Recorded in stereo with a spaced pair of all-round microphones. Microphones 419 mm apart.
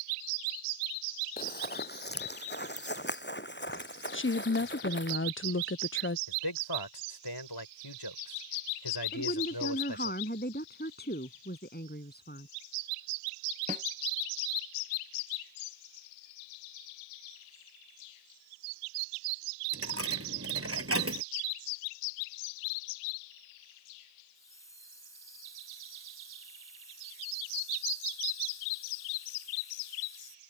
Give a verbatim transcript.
She had never been allowed to look at the treasure. His big thoughts stand like few jokes. His ideas of no special... It wouldn't have done her harm had they ducked her too, was the angry response.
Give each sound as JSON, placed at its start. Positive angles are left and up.
{"t": 1.4, "sound": "running footsteps", "side_deg": 20}
{"t": 4.1, "sound": "a woman speaking", "side_deg": 30}
{"t": 6.3, "sound": "a man speaking", "side_deg": 70}
{"t": 9.1, "sound": "a woman speaking", "side_deg": 25}
{"t": 13.7, "sound": "a snare drum", "side_deg": -20}
{"t": 19.7, "sound": "a dropped coin", "side_deg": -35}
{"t": 24.4, "sound": "a hiss", "side_deg": 5}